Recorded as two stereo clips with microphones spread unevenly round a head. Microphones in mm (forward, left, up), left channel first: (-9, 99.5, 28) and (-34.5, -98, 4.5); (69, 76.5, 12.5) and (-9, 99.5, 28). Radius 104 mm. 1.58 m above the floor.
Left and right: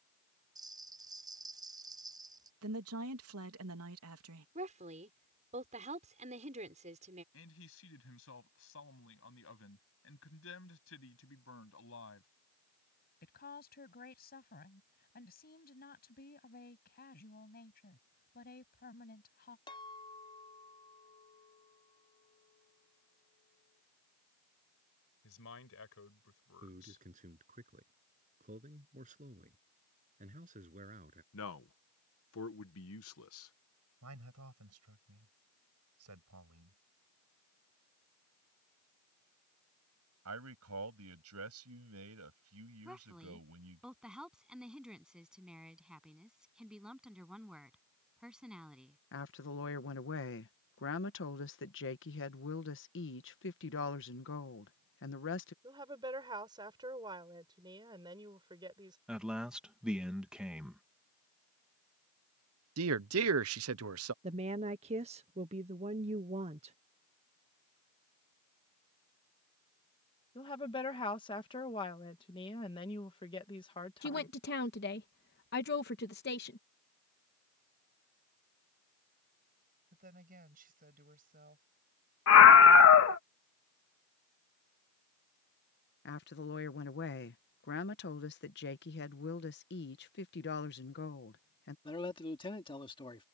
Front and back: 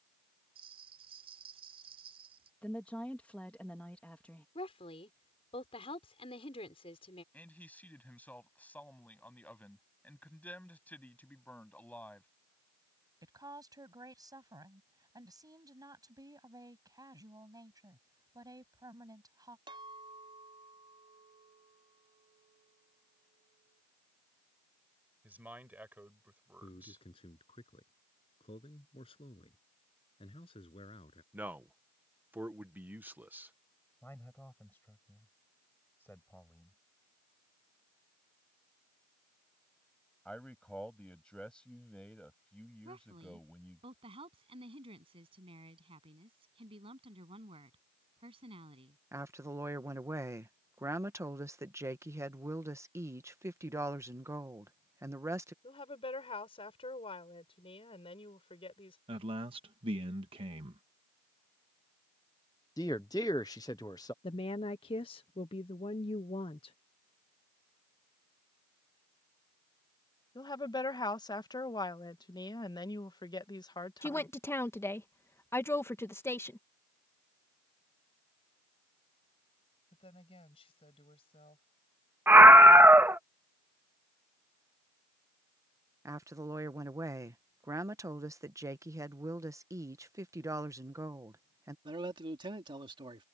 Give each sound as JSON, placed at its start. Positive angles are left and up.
{"t": 0.6, "sound": "a bell", "azimuth_deg": -170}
{"t": 2.6, "sound": "a woman speaking", "azimuth_deg": -100}
{"t": 4.5, "sound": "a woman speaking", "azimuth_deg": -40}
{"t": 7.3, "sound": "a man speaking", "azimuth_deg": 55}
{"t": 13.2, "sound": "a woman speaking", "azimuth_deg": 125}
{"t": 19.7, "sound": "a clink", "azimuth_deg": 150}
{"t": 25.2, "sound": "a man speaking", "azimuth_deg": 95}
{"t": 26.6, "sound": "a man speaking", "azimuth_deg": -40}
{"t": 31.3, "sound": "a man speaking", "azimuth_deg": 95}
{"t": 34.0, "sound": "a man speaking", "azimuth_deg": -100}
{"t": 40.2, "sound": "a man speaking", "azimuth_deg": -105}
{"t": 42.9, "sound": "a woman speaking", "azimuth_deg": 175}
{"t": 49.1, "sound": "a woman speaking", "azimuth_deg": 110}
{"t": 55.6, "sound": "a woman speaking", "azimuth_deg": -25}
{"t": 59.1, "sound": "a man speaking", "azimuth_deg": 175}
{"t": 62.8, "sound": "a man speaking", "azimuth_deg": -80}
{"t": 64.2, "sound": "a woman speaking", "azimuth_deg": -35}
{"t": 70.3, "sound": "a woman speaking", "azimuth_deg": 15}
{"t": 74.0, "sound": "a woman speaking", "azimuth_deg": 45}
{"t": 79.9, "sound": "a woman speaking", "azimuth_deg": -45}
{"t": 82.3, "sound": "a scream", "azimuth_deg": 100}
{"t": 86.0, "sound": "a woman speaking", "azimuth_deg": 115}
{"t": 91.8, "sound": "a man speaking", "azimuth_deg": 150}